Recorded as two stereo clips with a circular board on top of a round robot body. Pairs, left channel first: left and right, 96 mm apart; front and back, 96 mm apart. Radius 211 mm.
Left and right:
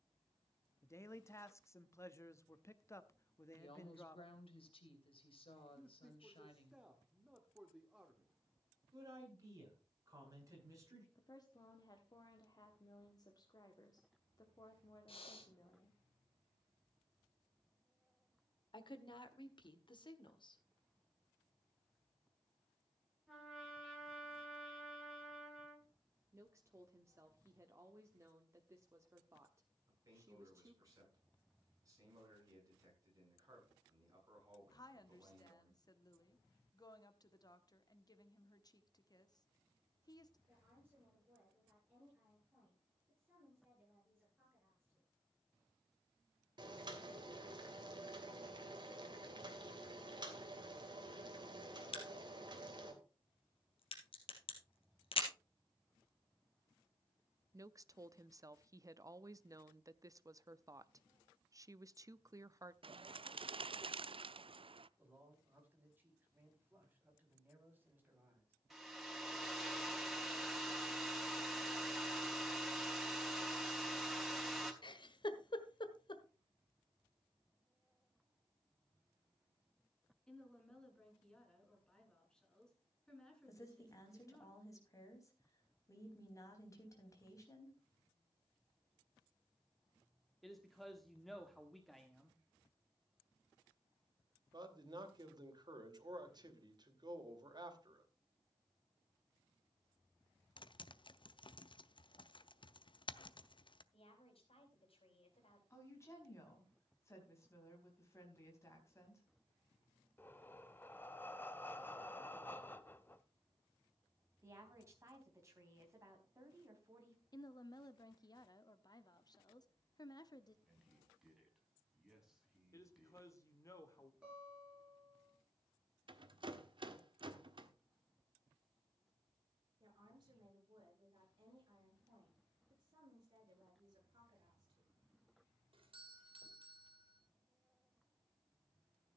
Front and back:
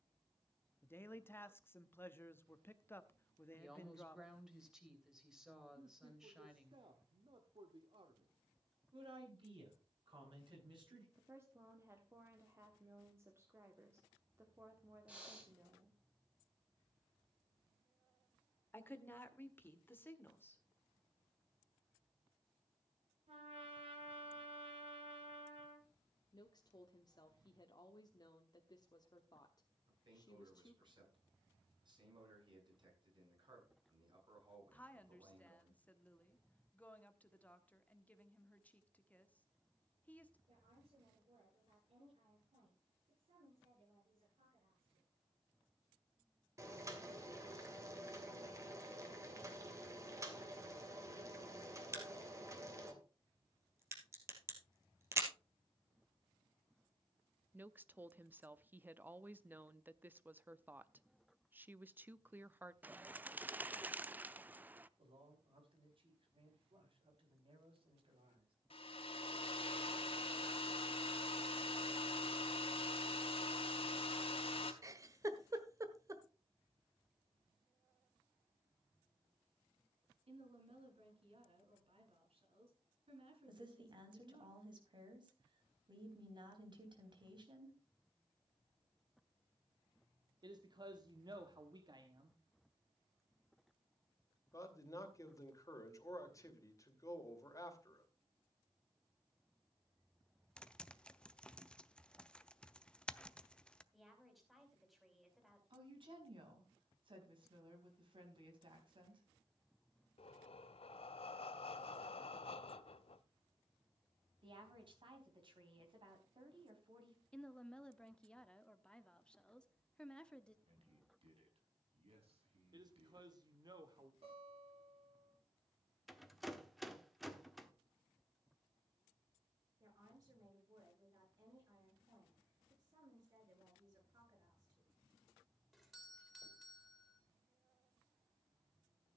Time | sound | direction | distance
0.8 | a man speaking | 50° left | 1.1 m
3.6 | a woman speaking | 95° left | 3.5 m
5.8 | a man speaking | 170° right | 1.6 m
8.9 | a man speaking | 145° right | 8.5 m
11.2 | a woman speaking | 125° left | 1.9 m
15.1 | breathing | 100° left | 4 m
18.7 | a woman speaking | 65° left | 1.9 m
23.3 | a trumpet | straight behind | 9 m
26.3 | a woman speaking | 35° right | 1.4 m
29.9 | a man speaking | 145° right | 7.5 m
34.7 | a woman speaking | 70° left | 1.8 m
40.5 | a woman speaking | 165° right | 9 m
46.6 | boiling | 125° right | 3 m
51.9 | a crack | 115° left | 3 m
57.5 | a woman speaking | 120° right | 0.9 m
62.8 | a bird | 110° right | 0.6 m
65.0 | a man speaking | 160° right | 5 m
68.7 | a hair dryer | straight ahead | 3 m
74.8 | a giggle | 125° left | 1.4 m
80.3 | a woman speaking | 170° left | 5.5 m
83.5 | a woman speaking | 145° left | 4 m
90.4 | a man speaking | straight behind | 1.7 m
94.5 | a man speaking | 55° right | 2.5 m
100.6 | typing on a keyboard | 80° left | 0.9 m
103.9 | a woman speaking | 90° left | 4.5 m
105.7 | a woman speaking | 150° left | 4 m
110.2 | breathing | 20° left | 0.5 m
114.4 | a woman speaking | 150° right | 4 m
117.3 | a woman speaking | 75° left | 1.4 m
120.7 | a man speaking | 175° right | 4.5 m
122.7 | a man speaking | 145° left | 2.0 m
124.2 | a guitar | 170° right | 7.5 m
126.1 | a rattle | 90° right | 1.5 m
129.8 | a woman speaking | 135° right | 9.5 m
135.7 | a doorbell | 95° right | 4 m